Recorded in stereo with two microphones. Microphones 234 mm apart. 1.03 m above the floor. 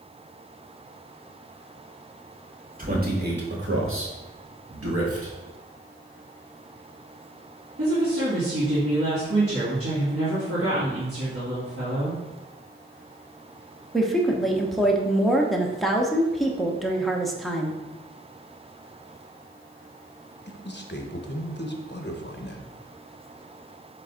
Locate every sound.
2.8 s a man speaking: 35° right (ahead or behind), 1.9 m; by 5.3 s 70° right (ahead or behind), 1.8 m
7.8 s a woman speaking: 80° right, 2 m
13.9 s a woman speaking: centre (ahead or behind), 0.9 m
20.5 s a man speaking: 50° left (ahead or behind), 0.9 m